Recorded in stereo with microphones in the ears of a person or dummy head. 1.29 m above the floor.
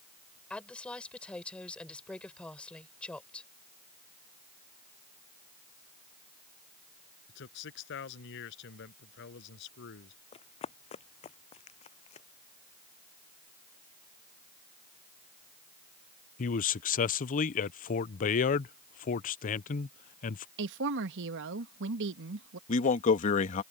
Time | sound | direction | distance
0.5 | a woman speaking | 5° left (ahead or behind) | ?
7.3 | a man speaking | 70° left (ahead or behind) | ?
10.3 | running footsteps | 35° left (ahead or behind) | ?
16.4 | a man speaking | 45° left (ahead or behind) | ?
20.6 | a woman speaking | 75° right (ahead or behind) | ?
22.7 | a man speaking | 45° left (ahead or behind) | ?